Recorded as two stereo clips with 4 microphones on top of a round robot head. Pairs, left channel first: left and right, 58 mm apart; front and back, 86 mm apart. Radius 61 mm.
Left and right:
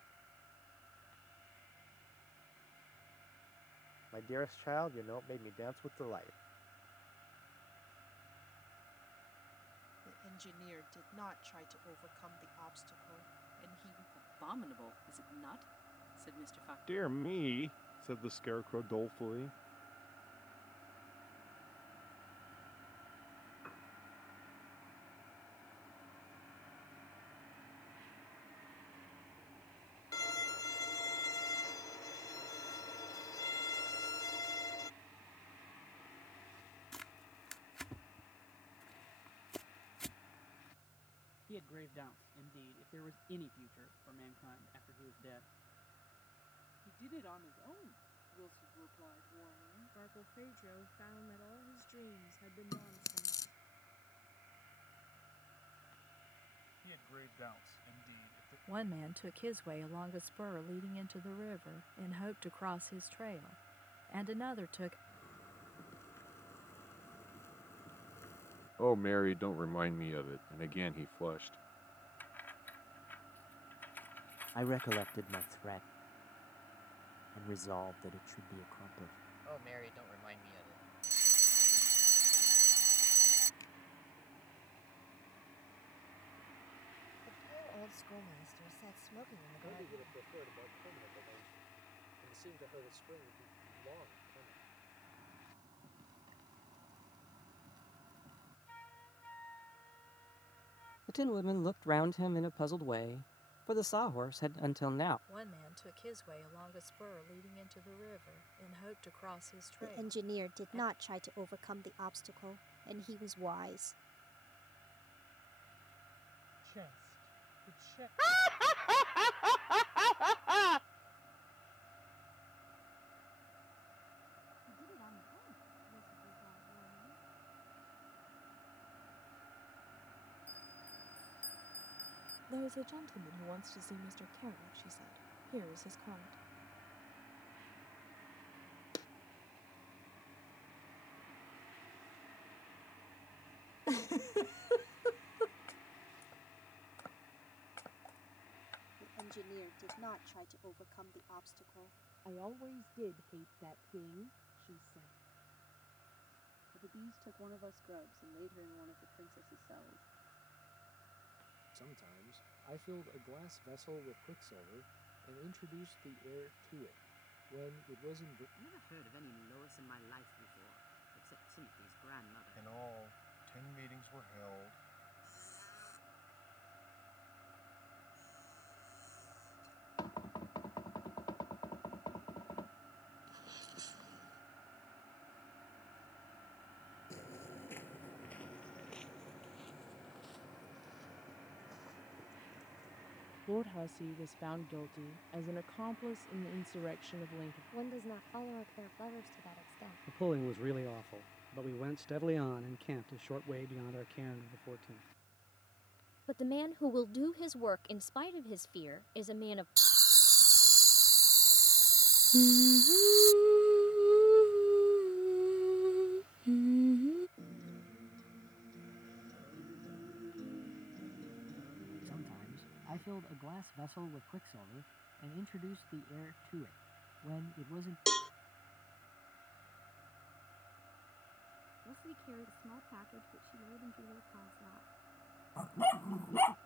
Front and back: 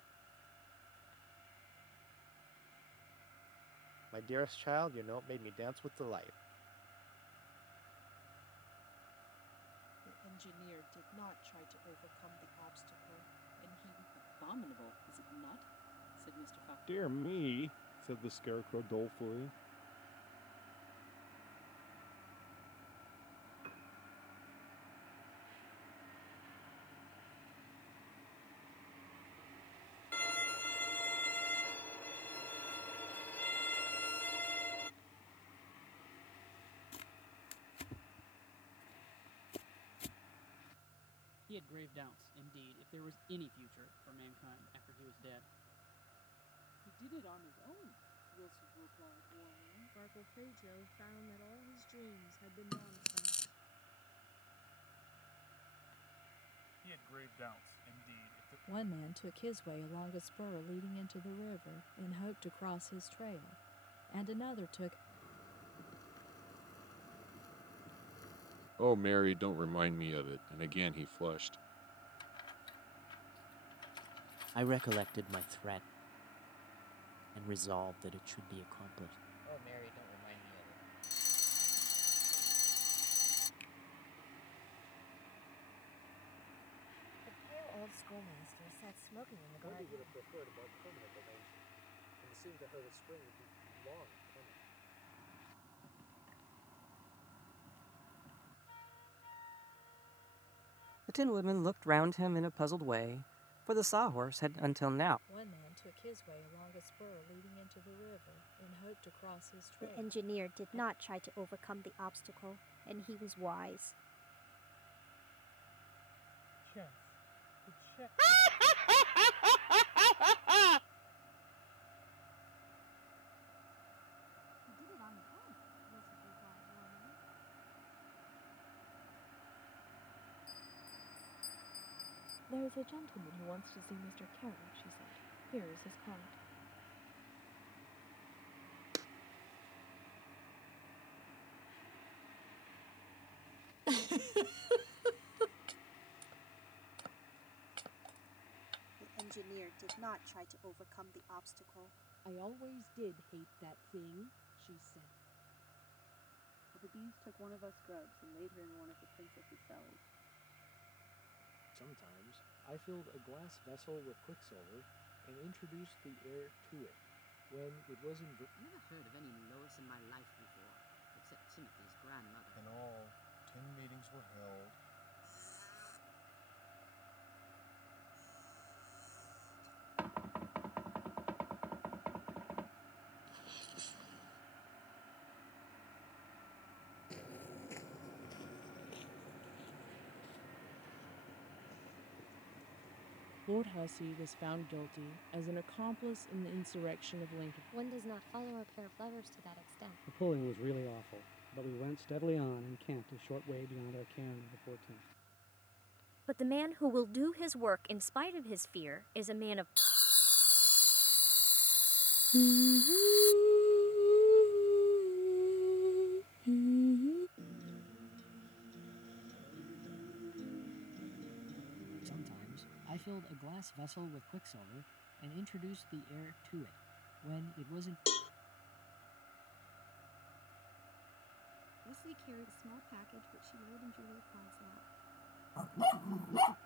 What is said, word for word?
My dearest child, your note made me dance with delight. The engineer did not try to overcome the obstacle, and he... Abominable, is it not? Said Mister Fuck. Dear me, said the Scarecrow dolefully. He had grave doubts, indeed, if there was any future for mankind after he was dead. He did it on his own, Wilson replied warmly. Barkilphedro found that all his dreams had been nonsense. He had grave doubts, indeed. If the One man took his way along a spur leading into the river in hope to cross his trail, and another took... Oh, Mary, don't remind me of it. And again he flushed. I recollected my threat and resolved that it should be accomplished. Oh, Mary, don't remind me of it. The poor old schoolmaster sat smoking in the garden. Nobody would have preferred a more permanent arrangement, and it seemed to her that spring would be long coming. The Tin Woodman looked round him in a puzzled way, for the Sawhorse had until now. One man took his way along a spur leading into the river in hope to cross his trail. The engineer did not try to overcome the obstacle, and he was wise. Chest. The chest. He did it on his own. There is a gentleman who wants to see Mister Carroll, she said. Here is his card. The engineer did not try to overcome the obstacle. I always did hate that thing, she said. But the bees took one of us grubs and laid her in one of the princess's cells. Sometimes I filled a glass vessel with quicksilver and introduced the air to it when it was in... I never heard of any Lois in my life before, except Timothy's grandmother. In all, ten meetings were held. Lord Hussey was found guilty as an accomplice in the insurrection of Lincoln. One does not follow our pair of lovers to that extent. The pulling was really awful, but we went steadily on and camped a short way beyond our cairn of the fourteenth. But the man who will do his work in spite of his fear is a man of... I filled a glass vessel with quicksilver and introduced the air to it when it wasn't... Wesley carried a small package which she lowered into her cloud's lap.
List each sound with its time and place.
4.1 s a man speaking: 145° left
10.1 s a woman speaking: straight ahead
14.2 s a woman speaking: straight ahead
16.9 s a man speaking: 15° left
23.6 s a piano: 175° left
30.1 s a violin: 70° left
36.9 s tearing paper: 5° left
41.5 s a man speaking: 155° left
46.9 s a woman speaking: 25° left
49.9 s a woman speaking: 50° left
52.7 s chewing: 80° left
56.8 s a man speaking: 60° left
58.7 s a woman speaking: 30° right
65.1 s a zipper: 45° left
68.8 s a man speaking: 160° left
72.2 s keys jangling: 30° left
74.5 s a man speaking: 145° left
79.5 s a man speaking: 5° right
81.0 s a fire alarm: 55° right
83.6 s a finger snap: 70° left
87.3 s a woman speaking: 65° left
89.6 s a man speaking: 115° right
95.0 s a zipper: 110° right
98.7 s a flute: 20° left
101.1 s a man speaking: 125° left
105.3 s a woman speaking: straight ahead
109.8 s a woman speaking: 105° right
116.6 s a woman speaking: 75° right
118.2 s laughter: straight behind
124.7 s a woman speaking: 125° left
130.5 s a bell: 25° left
132.5 s a woman speaking: 80° right
138.9 s a clap: 130° left
143.9 s a giggle: 140° left
145.7 s chopping: 155° left
149.0 s a woman speaking: 125° left
152.2 s a woman speaking: 160° right
156.7 s a woman speaking: 105° right
161.8 s a man speaking: 85° right
168.6 s a woman speaking: 45° left
172.6 s a man speaking: 25° left
175.2 s a squeak: 55° left
180.0 s knocking: 110° left
183.3 s a sneeze: 130° right
187.1 s footsteps: 75° left; by 193.4 s 10° right
193.5 s a woman speaking: straight behind
197.7 s a woman speaking: 140° left
200.1 s a man speaking: 10° right
206.3 s a woman speaking: 115° left
209.8 s laughter: 75° right
212.3 s singing: 25° right
217.4 s a guitar: 150° right
222.1 s a man speaking: 165° right
228.1 s a cowbell: 5° left
231.8 s a woman speaking: 165° right
235.6 s a dog barking: 40° left